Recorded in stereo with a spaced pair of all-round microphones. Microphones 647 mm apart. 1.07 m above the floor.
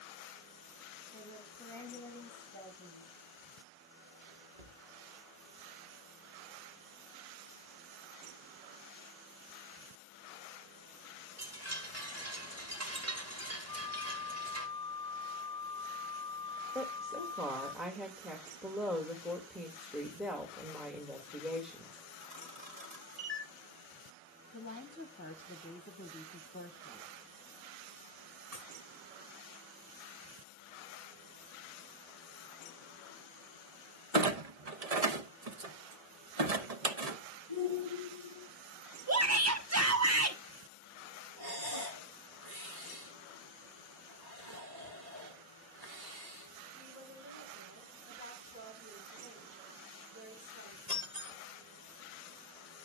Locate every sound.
1.1 s a woman speaking: 5° left (ahead or behind), 6 m
4.5 s a cupboard door: 70° right (ahead or behind), 1.5 m
11.4 s a chime: 25° right (ahead or behind), 1.9 m
13.7 s a flute: 5° left (ahead or behind), 0.6 m
16.8 s a woman speaking: centre (ahead or behind), 2.0 m
22.2 s a camera shutter: 65° right (ahead or behind), 3 m
24.5 s a woman speaking: 15° left (ahead or behind), 1.0 m
28.5 s breaking glass: 70° right (ahead or behind), 6 m
34.1 s a clunk: 70° right (ahead or behind), 1.1 m
37.5 s a shout: 75° right (ahead or behind), 8 m
39.1 s a shout: 25° right (ahead or behind), 0.9 m
41.4 s breathing: 35° right (ahead or behind), 3 m
46.8 s a woman speaking: 20° right (ahead or behind), 7.5 m
50.9 s breaking glass: 50° right (ahead or behind), 9.5 m